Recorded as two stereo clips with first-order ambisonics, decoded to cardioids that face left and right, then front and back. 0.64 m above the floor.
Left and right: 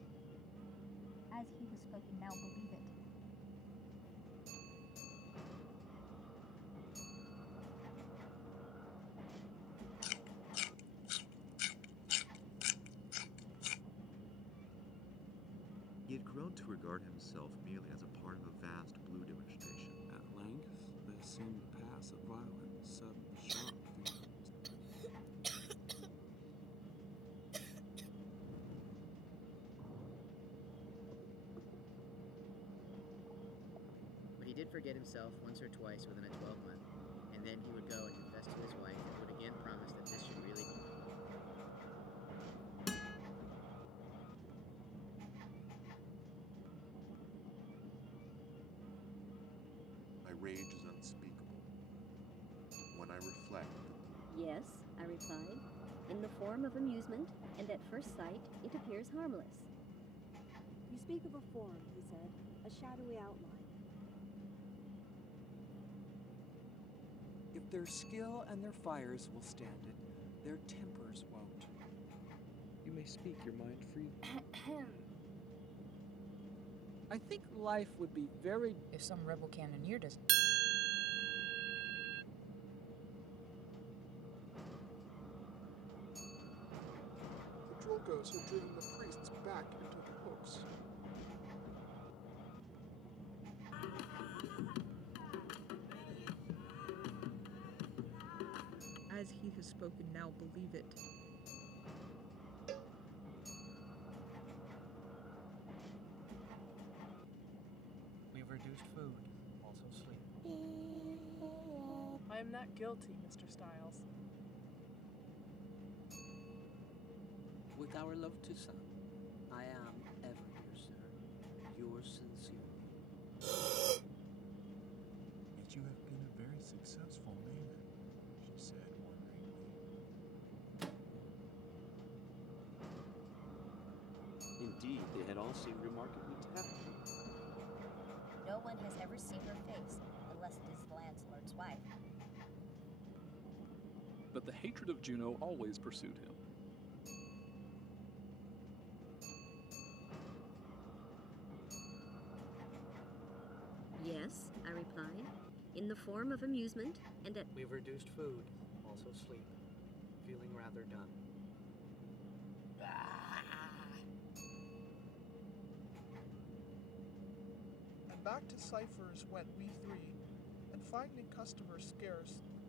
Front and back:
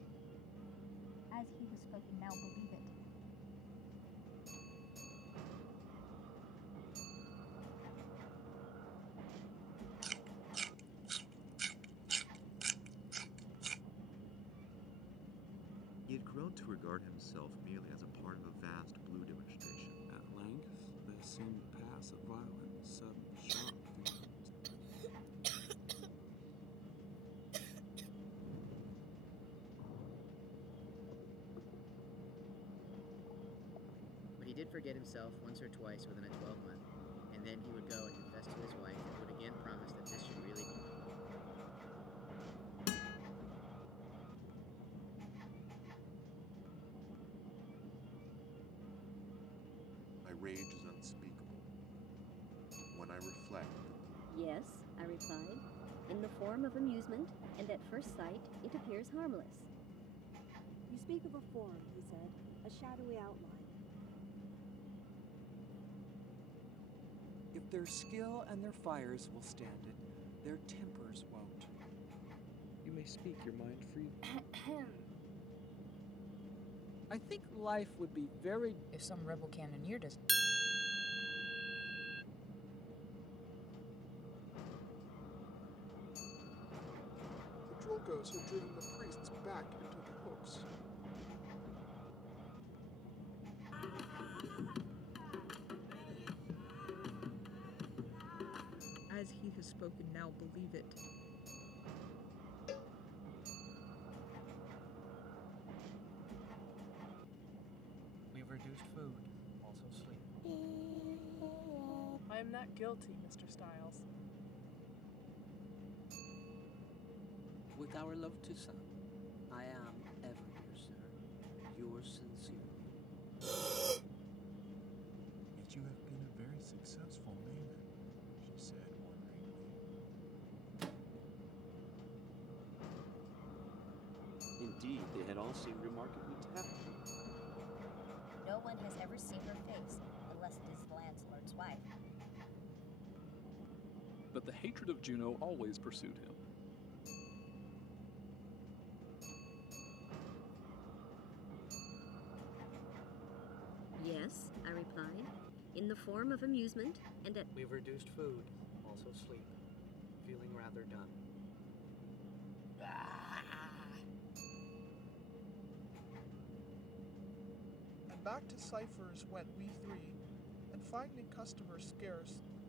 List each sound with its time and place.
1.3 s a woman speaking: 15° left
10.0 s chewing: 110° left
16.1 s a man speaking: 15° left
20.1 s a man speaking: 20° left
23.5 s a cough: 165° right
29.8 s a splash: 10° right
34.4 s a man speaking: 65° left
42.9 s a guitar: 15° left
50.2 s a man speaking: 125° right
54.3 s a woman speaking: 155° right
60.9 s a woman speaking: straight behind
67.5 s a woman speaking: 155° left
72.8 s a man speaking: 35° left
74.2 s throat clearing: 155° right
77.1 s a man speaking: 65° right
78.9 s a woman speaking: 80° right
80.3 s a bell: 95° right
87.7 s a woman speaking: 75° right
93.7 s singing: 70° left
99.1 s a woman speaking: 35° right
102.7 s a cowbell: 45° right
108.3 s a man speaking: 110° right
110.4 s singing: 15° right
112.3 s a woman speaking: 15° left
117.8 s a man speaking: 70° left
123.4 s breathing: 105° right
125.6 s a man speaking: 120° right
130.8 s a microwave: 155° right
134.6 s a man speaking: 125° left
138.4 s a woman speaking: 10° right
144.3 s a man speaking: 20° right
154.0 s a woman speaking: straight ahead
157.6 s a man speaking: 5° left
162.8 s a scream: 75° left
168.1 s a woman speaking: 100° left